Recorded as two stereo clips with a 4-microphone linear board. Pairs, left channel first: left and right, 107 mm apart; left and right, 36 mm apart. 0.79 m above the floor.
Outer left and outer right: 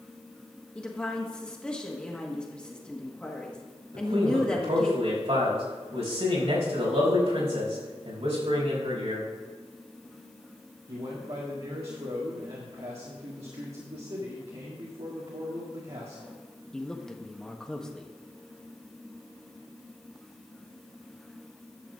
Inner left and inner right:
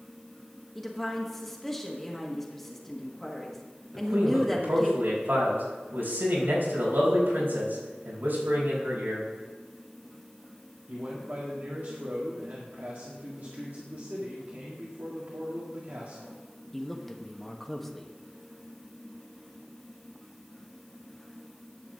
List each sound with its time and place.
0.8 s a woman speaking: 10° left (ahead or behind), 1.4 m
3.9 s a man speaking: 80° right, 4 m
10.9 s a man speaking: 65° right (ahead or behind), 1.8 m
16.7 s a man speaking: 5° left (ahead or behind), 1.0 m